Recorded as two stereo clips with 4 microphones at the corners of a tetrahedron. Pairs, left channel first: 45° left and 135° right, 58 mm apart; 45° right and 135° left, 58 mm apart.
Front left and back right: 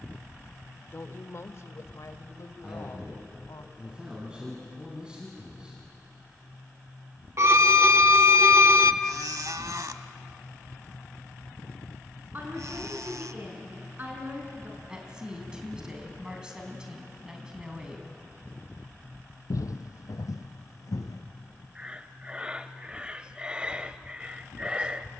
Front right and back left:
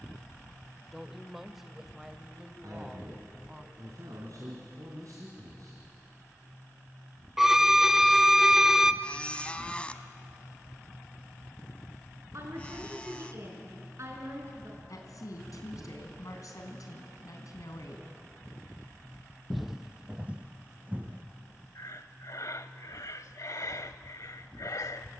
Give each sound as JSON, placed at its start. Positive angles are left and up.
{"t": 0.9, "sound": "a woman speaking", "azimuth_deg": 45, "distance_m": 1.1}
{"t": 2.6, "sound": "a man speaking", "azimuth_deg": 150, "distance_m": 3.5}
{"t": 7.4, "sound": "a violin", "azimuth_deg": -145, "distance_m": 0.7}
{"t": 9.0, "sound": "a squeak", "azimuth_deg": -115, "distance_m": 0.9}
{"t": 12.3, "sound": "a woman speaking", "azimuth_deg": 170, "distance_m": 5.5}
{"t": 14.9, "sound": "a woman speaking", "azimuth_deg": -60, "distance_m": 3.0}
{"t": 19.5, "sound": "footsteps", "azimuth_deg": 40, "distance_m": 0.9}
{"t": 21.8, "sound": "breathing", "azimuth_deg": -60, "distance_m": 0.8}